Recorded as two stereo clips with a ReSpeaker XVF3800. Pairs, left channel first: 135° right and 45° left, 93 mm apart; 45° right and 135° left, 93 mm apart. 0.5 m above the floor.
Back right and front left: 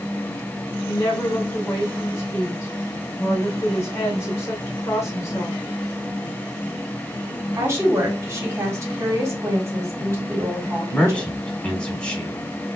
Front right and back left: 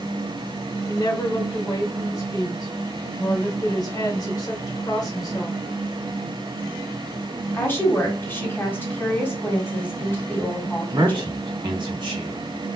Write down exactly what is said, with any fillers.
He never looked away from his feet, nor lifted his hands except to cross himself. As she worked, she cast curious glances into the old hall. "Merton," answered she,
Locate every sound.
0.9 s a woman speaking: 80° right, 1.8 m
7.5 s a woman speaking: 10° left, 1.2 m
10.9 s a man speaking: 150° left, 1.1 m